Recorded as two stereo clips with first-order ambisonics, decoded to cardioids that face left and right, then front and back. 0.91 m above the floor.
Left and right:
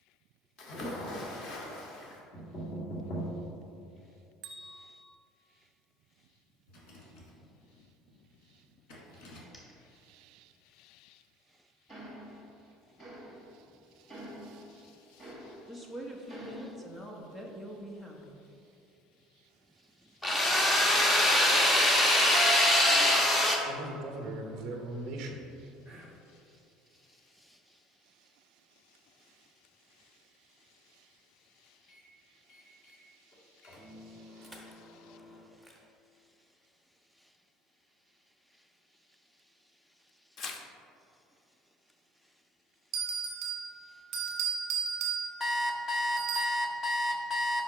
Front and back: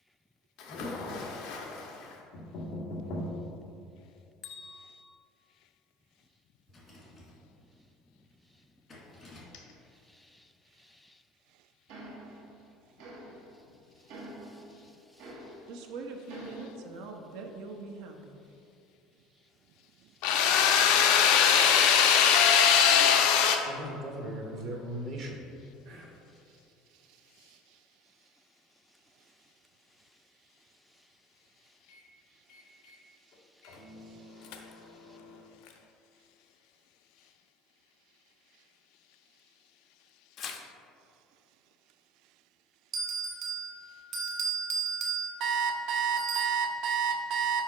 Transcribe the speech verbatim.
Just wait a few minutes and I'll bet you'll be happy. I'm governor of their own nation.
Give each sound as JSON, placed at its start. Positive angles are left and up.
{"t": 0.6, "sound": "a splash", "azimuth_deg": 40, "distance_m": 1.2}
{"t": 2.3, "sound": "knocking", "azimuth_deg": 50, "distance_m": 2.0}
{"t": 4.4, "sound": "a bell", "azimuth_deg": -50, "distance_m": 0.6}
{"t": 6.7, "sound": "a rattle", "azimuth_deg": 80, "distance_m": 1.8}
{"t": 9.5, "sound": "a dropped coin", "azimuth_deg": 15, "distance_m": 1.4}
{"t": 11.9, "sound": "ticking", "azimuth_deg": 170, "distance_m": 1.4}
{"t": 15.7, "sound": "a woman speaking", "azimuth_deg": 175, "distance_m": 0.8}
{"t": 20.2, "sound": "a drill", "azimuth_deg": 10, "distance_m": 0.7}
{"t": 23.7, "sound": "a man speaking", "azimuth_deg": -140, "distance_m": 0.8}
{"t": 25.9, "sound": "whispering", "azimuth_deg": 165, "distance_m": 1.9}
{"t": 31.9, "sound": "a microwave", "azimuth_deg": 45, "distance_m": 1.7}
{"t": 34.4, "sound": "crushing", "azimuth_deg": 5, "distance_m": 0.9}
{"t": 40.4, "sound": "tearing paper", "azimuth_deg": 45, "distance_m": 0.6}
{"t": 42.9, "sound": "a bell", "azimuth_deg": -130, "distance_m": 1.4}
{"t": 45.4, "sound": "an alarm clock", "azimuth_deg": 160, "distance_m": 0.6}